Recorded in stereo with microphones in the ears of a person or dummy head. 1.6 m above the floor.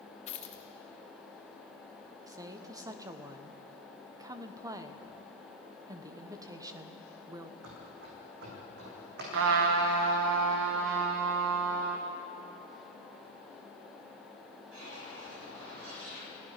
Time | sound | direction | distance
0.3 | a dropped coin | 40° left (ahead or behind) | 1.8 m
2.3 | a woman speaking | 15° right (ahead or behind) | 1.2 m
7.6 | running footsteps | 70° right (ahead or behind) | 6.5 m
9.3 | a trumpet | 70° right (ahead or behind) | 1.8 m
14.7 | a whoosh | 90° right | 8 m